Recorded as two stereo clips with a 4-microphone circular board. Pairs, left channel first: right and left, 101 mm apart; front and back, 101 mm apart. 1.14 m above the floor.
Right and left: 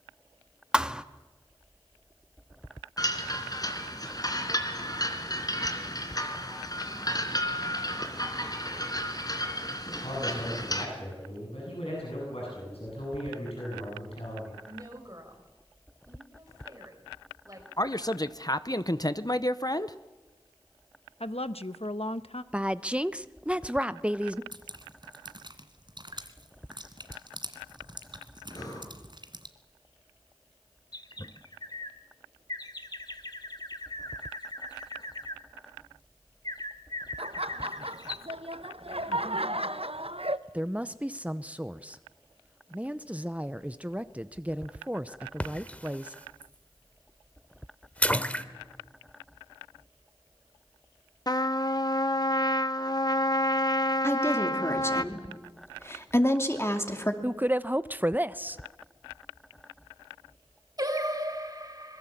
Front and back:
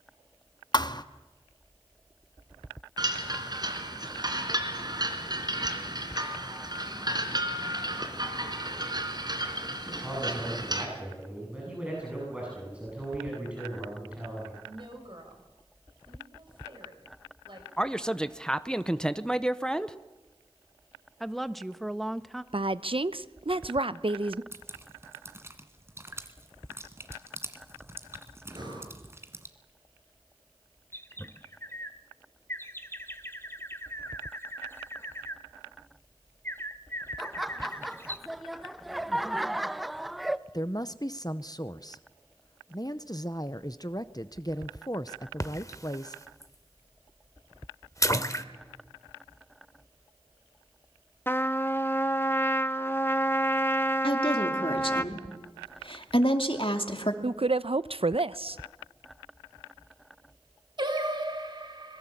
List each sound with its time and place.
0.7 s a thud: 10° left, 0.7 m
3.0 s a chime: 135° right, 3 m
9.9 s a man speaking: 100° right, 8.5 m
14.6 s a woman speaking: 145° left, 6 m
17.8 s a man speaking: 80° right, 0.8 m
21.2 s a woman speaking: 90° right, 1.0 m
22.5 s a woman speaking: 170° left, 0.8 m
24.5 s dripping: 120° left, 1.9 m
28.5 s breathing: 140° right, 5 m
30.9 s a bird: 60° right, 1.2 m
37.2 s laughter: 90° left, 0.9 m
40.5 s a woman speaking: 20° left, 0.7 m
45.4 s a splash: 20° right, 0.9 m
51.3 s a trumpet: 60° right, 0.9 m
54.0 s a woman speaking: 25° right, 2.5 m
57.2 s a woman speaking: 160° left, 0.6 m
60.8 s singing: 140° left, 2.0 m